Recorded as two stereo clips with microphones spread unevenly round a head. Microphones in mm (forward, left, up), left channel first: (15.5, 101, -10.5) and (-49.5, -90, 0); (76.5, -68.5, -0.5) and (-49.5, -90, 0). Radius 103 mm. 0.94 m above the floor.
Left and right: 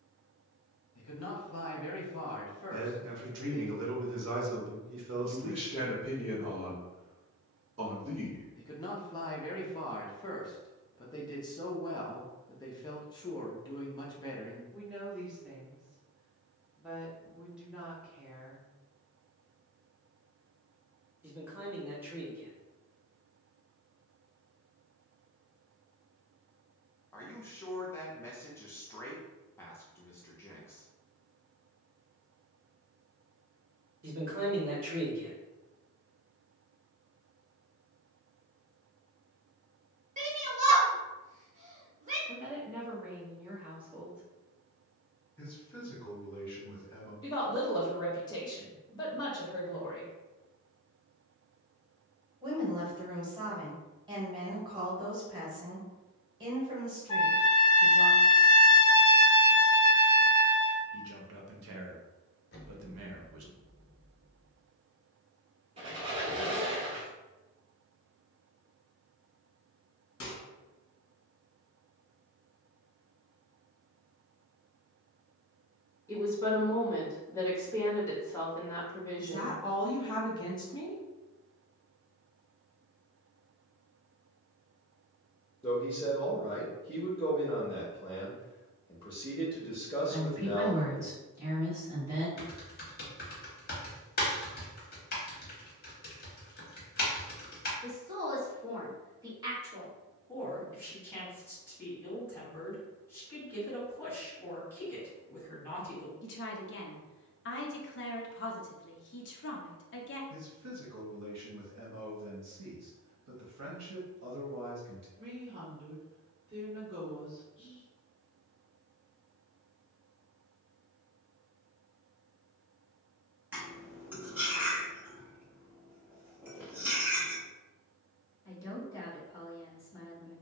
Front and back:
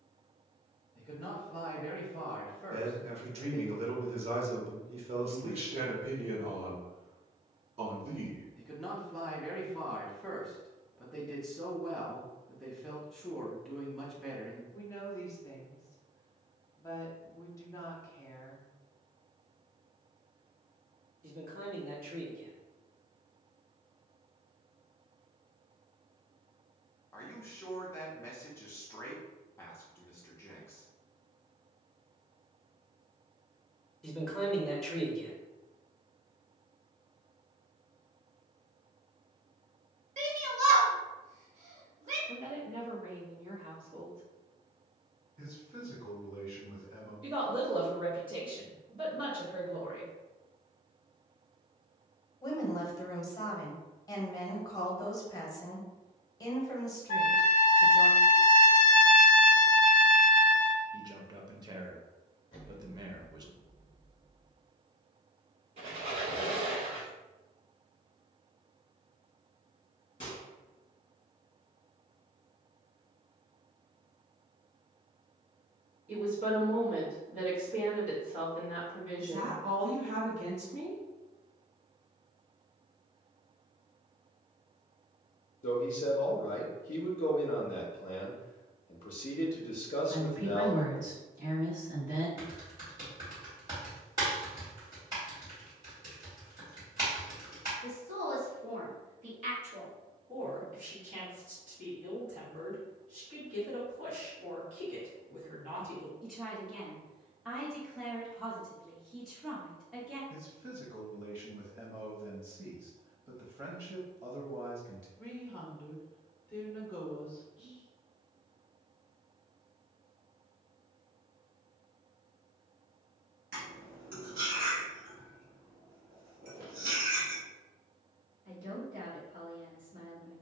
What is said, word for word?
They could not fly very far at Then, first, after but they dreaming a little with his eyes open, he fell asleep. Wish an opinion on... on thee. They could not fly very far at first, but they did so well that they felt sure of doing much better in... We know these things, but we do not care. He's been climbing that tree again. Are you sure that message is straight? Asked Mister Jenks. He's been climbing that tree again. Leave me alone! Leave so that it never rained in your household. His physical relation with Emma... You got little of her reputation, but much of her glory. Women left the room sobbing, and men called those passing in from the street to join... He jumped up in terror, but the mare was... It was but a moment that expanded itself in that provision. Is that all you have against me? So he said all right, he would go in on that plan, and proceeded to discuss I with repeat Nell... my words, Aramis, and then... The soul is form, the actual. Or, if she chanced to be ill-tempered, she could give it a push or kick it with her naughty little... He tried again. I declare it positively. He tried again. His physical relation with M O then ceased, but the friendship otherwise continued. Three hundred Thirnagoas. I don't doubt it, Pollyanna smiled in my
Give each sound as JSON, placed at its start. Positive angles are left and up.
{"t": 0.9, "sound": "a man speaking", "azimuth_deg": 75, "distance_m": 1.0}
{"t": 2.7, "sound": "a man speaking", "azimuth_deg": -135, "distance_m": 0.8}
{"t": 5.2, "sound": "a man speaking", "azimuth_deg": -165, "distance_m": 0.9}
{"t": 8.6, "sound": "a man speaking", "azimuth_deg": 95, "distance_m": 0.5}
{"t": 14.7, "sound": "a woman speaking", "azimuth_deg": -20, "distance_m": 0.6}
{"t": 21.2, "sound": "a man speaking", "azimuth_deg": 170, "distance_m": 1.0}
{"t": 27.1, "sound": "a man speaking", "azimuth_deg": 25, "distance_m": 0.5}
{"t": 34.0, "sound": "a man speaking", "azimuth_deg": -80, "distance_m": 0.7}
{"t": 40.2, "sound": "a shout", "azimuth_deg": -160, "distance_m": 1.3}
{"t": 42.3, "sound": "a woman speaking", "azimuth_deg": 165, "distance_m": 1.1}
{"t": 45.4, "sound": "a man speaking", "azimuth_deg": 150, "distance_m": 1.5}
{"t": 47.2, "sound": "a woman speaking", "azimuth_deg": 135, "distance_m": 1.2}
{"t": 52.4, "sound": "a woman speaking", "azimuth_deg": -45, "distance_m": 0.9}
{"t": 57.1, "sound": "a trumpet", "azimuth_deg": 5, "distance_m": 0.5}
{"t": 60.9, "sound": "a man speaking", "azimuth_deg": -115, "distance_m": 0.7}
{"t": 62.5, "sound": "an explosion", "azimuth_deg": 55, "distance_m": 0.7}
{"t": 65.8, "sound": "a squeak", "azimuth_deg": -165, "distance_m": 1.3}
{"t": 70.2, "sound": "a microwave", "azimuth_deg": 70, "distance_m": 1.1}
{"t": 76.1, "sound": "a woman speaking", "azimuth_deg": 145, "distance_m": 1.1}
{"t": 79.2, "sound": "a woman speaking", "azimuth_deg": 140, "distance_m": 0.8}
{"t": 85.6, "sound": "a man speaking", "azimuth_deg": -5, "distance_m": 0.5}
{"t": 90.1, "sound": "a woman speaking", "azimuth_deg": 175, "distance_m": 1.5}
{"t": 92.4, "sound": "typing on a keyboard", "azimuth_deg": 115, "distance_m": 1.0}
{"t": 97.8, "sound": "a woman speaking", "azimuth_deg": 180, "distance_m": 1.2}
{"t": 100.3, "sound": "a woman speaking", "azimuth_deg": 150, "distance_m": 1.5}
{"t": 106.2, "sound": "a woman speaking", "azimuth_deg": 100, "distance_m": 0.6}
{"t": 110.3, "sound": "a man speaking", "azimuth_deg": -110, "distance_m": 0.8}
{"t": 115.2, "sound": "a woman speaking", "azimuth_deg": -55, "distance_m": 0.7}
{"t": 117.6, "sound": "whispering", "azimuth_deg": 135, "distance_m": 0.9}
{"t": 123.5, "sound": "cutlery clinking", "azimuth_deg": 170, "distance_m": 0.9}
{"t": 128.4, "sound": "a woman speaking", "azimuth_deg": 145, "distance_m": 1.2}